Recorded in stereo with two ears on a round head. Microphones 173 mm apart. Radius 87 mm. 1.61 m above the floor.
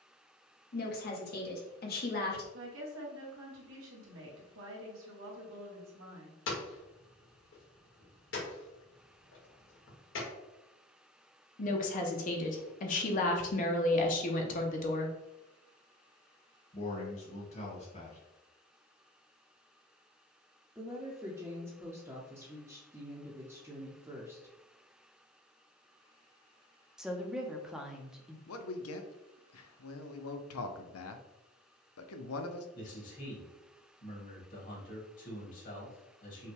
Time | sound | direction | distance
0.7 | a woman speaking | 55° left (ahead or behind) | 1.2 m
2.5 | a woman speaking | 70° right (ahead or behind) | 1.5 m
6.5 | hammering | 70° left (ahead or behind) | 1.7 m
11.6 | a woman speaking | 45° left (ahead or behind) | 0.7 m
16.7 | a man speaking | 35° left (ahead or behind) | 1.8 m
20.8 | a woman speaking | 10° right (ahead or behind) | 0.7 m
27.0 | a woman speaking | 5° right (ahead or behind) | 0.7 m
28.5 | a man speaking | 85° left | 0.7 m
32.8 | a man speaking | 45° left (ahead or behind) | 1.9 m